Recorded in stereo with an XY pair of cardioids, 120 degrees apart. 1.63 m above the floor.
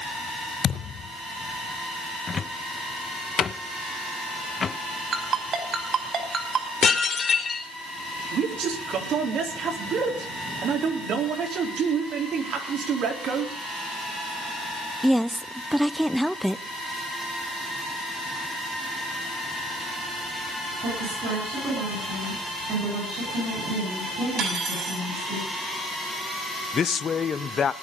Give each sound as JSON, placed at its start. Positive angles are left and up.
{"t": 0.6, "sound": "a thud", "azimuth_deg": 50, "distance_m": 5.0}
{"t": 2.3, "sound": "a cupboard door", "azimuth_deg": 30, "distance_m": 0.7}
{"t": 5.1, "sound": "a ringtone", "azimuth_deg": -45, "distance_m": 5.0}
{"t": 6.8, "sound": "dishes clattering", "azimuth_deg": 25, "distance_m": 3.5}
{"t": 8.3, "sound": "a man speaking", "azimuth_deg": -60, "distance_m": 4.0}
{"t": 15.0, "sound": "a woman speaking", "azimuth_deg": -5, "distance_m": 0.6}
{"t": 20.8, "sound": "a woman speaking", "azimuth_deg": -70, "distance_m": 9.0}
{"t": 24.4, "sound": "cutlery clinking", "azimuth_deg": -60, "distance_m": 6.5}
{"t": 26.7, "sound": "a man speaking", "azimuth_deg": 40, "distance_m": 0.7}